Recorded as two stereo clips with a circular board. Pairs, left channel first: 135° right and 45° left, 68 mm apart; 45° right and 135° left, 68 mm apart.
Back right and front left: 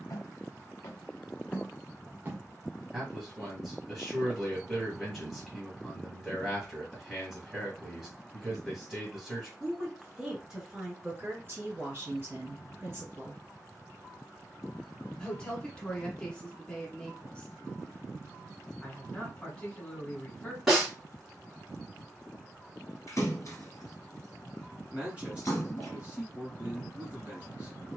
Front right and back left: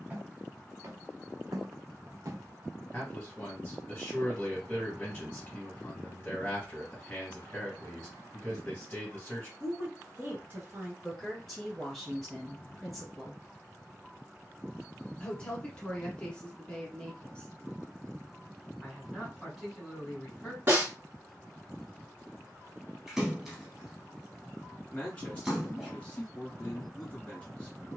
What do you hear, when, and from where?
0.1 s footsteps: 165° right, 1.2 m; by 2.5 s 95° left, 0.7 m
2.9 s a man speaking: 45° right, 1.6 m
9.6 s a woman speaking: 120° left, 1.4 m
11.0 s a woman speaking: 40° left, 1.8 m
15.2 s a woman speaking: 90° right, 1.1 m
18.8 s a man speaking: 150° right, 1.7 m
20.7 s a snare drum: 125° left, 1.8 m
23.1 s a splash: 145° right, 1.2 m
24.9 s a man speaking: 5° left, 1.8 m